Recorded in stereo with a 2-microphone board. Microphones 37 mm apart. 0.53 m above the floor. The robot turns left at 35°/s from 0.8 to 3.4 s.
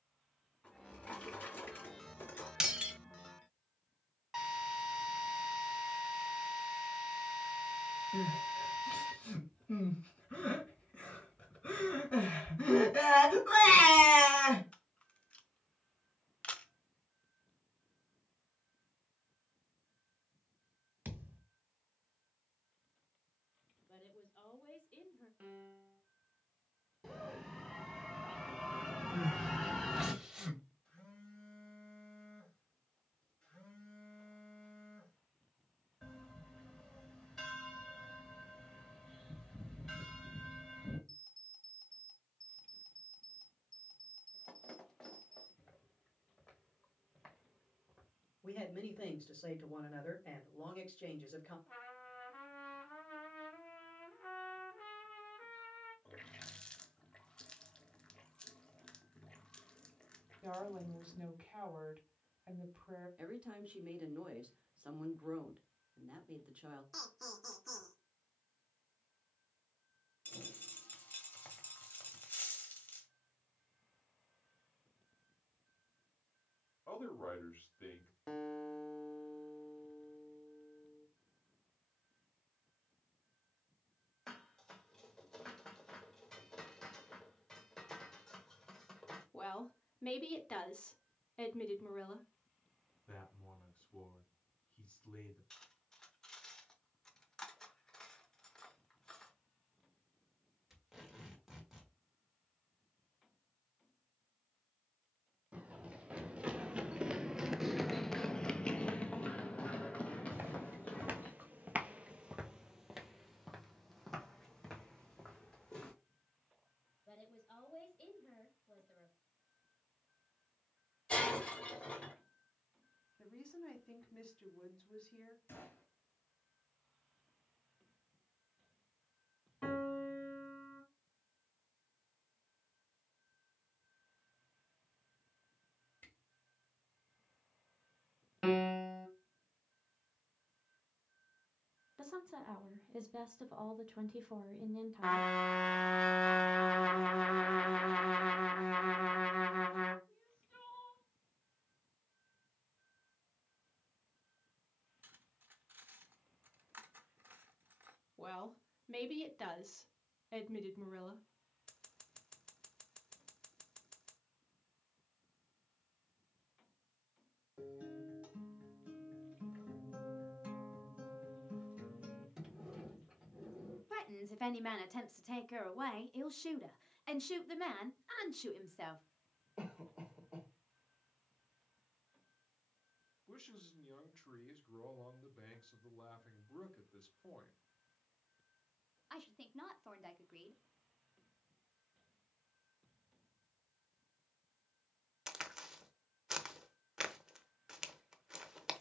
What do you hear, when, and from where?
0.6 s a drawer: 145° left, 1.8 m; by 2.5 s 85° left, 1.8 m
2.6 s breaking glass: 15° right (ahead or behind), 1.5 m; by 2.9 s 25° right (ahead or behind), 1.5 m
4.3 s a drill: 15° right (ahead or behind), 2 m
8.1 s crying: 35° left (ahead or behind), 2.5 m
14.7 s a camera shutter: 35° left (ahead or behind), 0.7 m
21.1 s a thud: 75° right (ahead or behind), 1.2 m
23.9 s a woman speaking: 40° left (ahead or behind), 1.2 m
25.4 s a piano: 40° right (ahead or behind), 1.0 m
27.0 s a scream: 5° left (ahead or behind), 1.0 m
29.1 s crying: 15° right (ahead or behind), 0.9 m
30.9 s a phone buzzing: 25° left (ahead or behind), 2 m
36.0 s a bell: 5° left (ahead or behind), 2 m
41.1 s an alarm clock: 15° left (ahead or behind), 1.1 m
45.6 s footsteps: 30° left (ahead or behind), 3 m; by 48.1 s 15° right (ahead or behind), 2 m
48.4 s a man speaking: 30° left (ahead or behind), 2.5 m
51.7 s a trumpet: 35° left (ahead or behind), 1.6 m
56.0 s a running tap: 25° left (ahead or behind), 0.5 m
60.4 s a woman speaking: 35° right (ahead or behind), 1.5 m
63.2 s a woman speaking: 35° right (ahead or behind), 0.9 m
66.9 s laughter: centre (ahead or behind), 1.0 m
70.2 s a dropped coin: 60° left (ahead or behind), 1.1 m
76.9 s a man speaking: 70° left (ahead or behind), 1.7 m
78.3 s a guitar: 25° left (ahead or behind), 0.7 m
84.3 s dishes clattering: 15° left (ahead or behind), 1.2 m
89.3 s a woman speaking: 30° left (ahead or behind), 0.9 m
93.1 s a man speaking: 30° left (ahead or behind), 3 m
95.5 s cutlery clinking: 15° left (ahead or behind), 1.0 m
100.7 s tape being pulled: 10° right (ahead or behind), 1.9 m
105.5 s running footsteps: 40° right (ahead or behind), 1.3 m; by 111.3 s 40° left (ahead or behind), 1.9 m
110.3 s footsteps: 60° right (ahead or behind), 1.2 m; by 115.9 s 20° left (ahead or behind), 2.5 m
117.1 s a woman speaking: 35° left (ahead or behind), 2.5 m
121.1 s breaking glass: 30° left (ahead or behind), 2.5 m
123.2 s a woman speaking: 25° left (ahead or behind), 1.3 m
125.5 s a gunshot: 80° left, 1.6 m
129.6 s a piano: 30° left (ahead or behind), 3 m
136.0 s a camera shutter: 50° left (ahead or behind), 1.9 m
138.4 s a piano: 5° right (ahead or behind), 0.8 m
142.0 s a woman speaking: 30° right (ahead or behind), 1.0 m
145.0 s a trumpet: 20° left (ahead or behind), 0.8 m
150.1 s crying: 30° left (ahead or behind), 2.5 m
155.0 s cutlery clinking: 65° right (ahead or behind), 0.6 m
158.2 s a woman speaking: 10° right (ahead or behind), 0.8 m
161.7 s scissors: 25° left (ahead or behind), 0.6 m
167.6 s a guitar: 35° right (ahead or behind), 1.5 m
172.4 s a sliding door: 20° right (ahead or behind), 1.6 m
173.9 s a woman speaking: 10° left (ahead or behind), 0.7 m
179.6 s a cough: 25° right (ahead or behind), 2 m
183.3 s a man speaking: 20° left (ahead or behind), 1.1 m
189.1 s a woman speaking: 5° right (ahead or behind), 0.7 m
195.3 s a crack: 15° right (ahead or behind), 0.7 m